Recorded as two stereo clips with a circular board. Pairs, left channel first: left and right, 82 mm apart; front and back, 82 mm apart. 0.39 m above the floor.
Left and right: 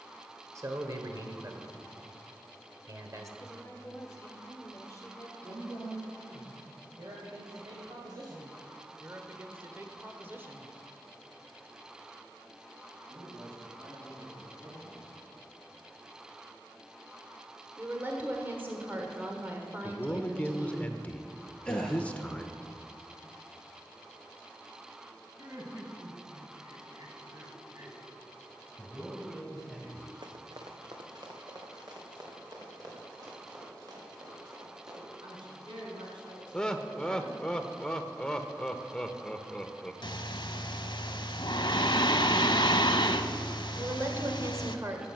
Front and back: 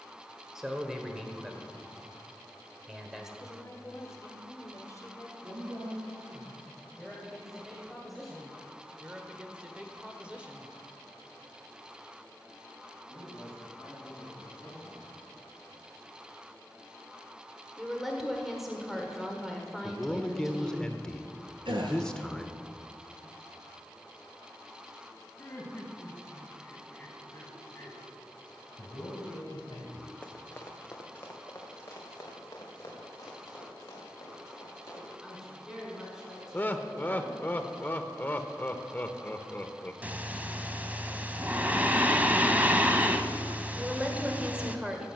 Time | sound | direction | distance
0.6 | a man speaking | 100° right | 1.6 m
3.4 | a woman speaking | 35° left | 1.3 m
5.4 | a woman speaking | 135° right | 5 m
7.0 | a woman speaking | 90° right | 1.8 m
9.0 | a woman speaking | 120° right | 1.3 m
13.1 | a man speaking | 50° right | 3.5 m
17.8 | a woman speaking | 100° right | 1.3 m
19.8 | a man speaking | 65° left | 0.7 m
21.6 | a gasp | 165° left | 1.9 m
25.4 | laughter | 60° right | 3.5 m
28.8 | a man speaking | 5° right | 2 m
30.2 | running footsteps | 75° right | 1.4 m
35.2 | a woman speaking | 95° right | 3.5 m
36.5 | laughter | 25° left | 0.8 m
40.0 | breathing | 110° left | 0.6 m
43.8 | a woman speaking | 110° right | 1.5 m